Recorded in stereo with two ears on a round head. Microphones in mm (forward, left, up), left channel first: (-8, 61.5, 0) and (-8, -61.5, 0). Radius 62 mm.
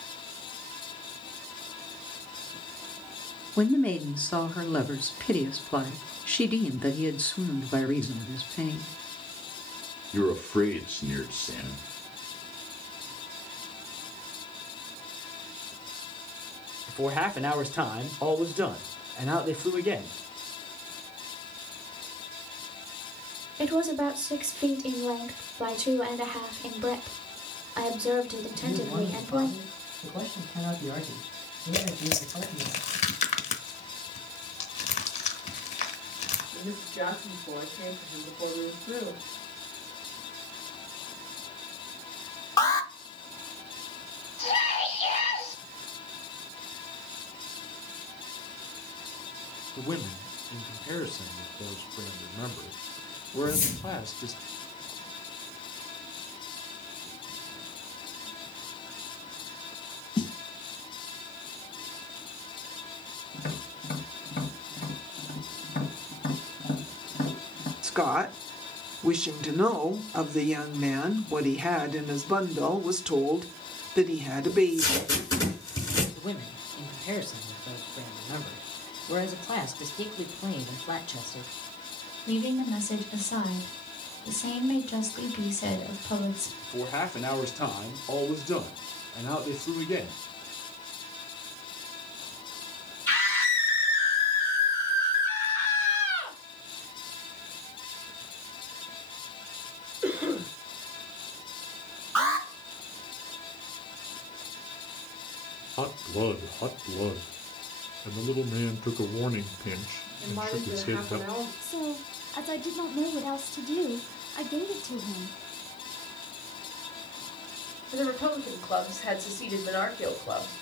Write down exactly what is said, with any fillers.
When the maiden saw her lover's piteous plight, she deemed that he had swooned by reason of his pain. "You're afraid," sneered Sin. Before half an hour's time, all was done, and out they flew again. It was about six feet in length by two and a half in breadth. I observed it attentively and pointed. The question cannot be argued. The energy is argument. Missus Jackson's boy came for him before we were through. The women, in comparison with those Brandon remembered, were as a class just Scott, wishing to know of the young man what he had in his bundle, was told that he had a baby. The women, in comparison with those Brandon remembered, were as a class distinctly plain and flat-chested. Leaving the message aside, the same may justly be said of poets. For half an hour's time, all was done, and out they flew again. Hot blood, hot blood. And the little man took a warning pinch and, and shook his head down. So, as I did not know what else to do, I gave it to him. The Republican clubs had seceded Monarchical Club,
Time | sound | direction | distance
3.6 | a woman speaking | 10° left (ahead or behind) | 0.7 m
10.1 | a man speaking | 15° left (ahead or behind) | 1.2 m
16.9 | a man speaking | 10° right (ahead or behind) | 0.8 m
23.6 | a woman speaking | 10° right (ahead or behind) | 1.2 m
28.5 | a man speaking | 15° left (ahead or behind) | 4 m
31.7 | tearing paper | 55° left (ahead or behind) | 0.9 m
36.5 | a woman speaking | 45° left (ahead or behind) | 3 m
42.6 | an alarm | 25° left (ahead or behind) | 1.1 m
44.4 | a scream | 45° left (ahead or behind) | 3.5 m
49.8 | a man speaking | 30° left (ahead or behind) | 0.7 m
53.5 | a whoosh | 65° left (ahead or behind) | 2.5 m
60.2 | a snare drum | 35° left (ahead or behind) | 0.6 m
63.3 | tapping | 60° left (ahead or behind) | 1.5 m
67.8 | a woman speaking | 5° right (ahead or behind) | 0.7 m
74.5 | tape being pulled | 25° left (ahead or behind) | 6 m
76.2 | a man speaking | 35° left (ahead or behind) | 1.3 m
82.3 | a woman speaking | 55° left (ahead or behind) | 3 m
86.6 | a man speaking | 25° left (ahead or behind) | 1.0 m
93.1 | a scream | 20° left (ahead or behind) | 5 m
100.0 | a cough | 10° right (ahead or behind) | 2 m
102.2 | an alarm | 5° left (ahead or behind) | 5 m
105.8 | a man speaking | 30° left (ahead or behind) | 0.9 m
110.2 | a woman speaking | 15° right (ahead or behind) | 1.9 m
111.6 | a woman speaking | 25° left (ahead or behind) | 0.9 m
117.9 | a woman speaking | 25° left (ahead or behind) | 1.8 m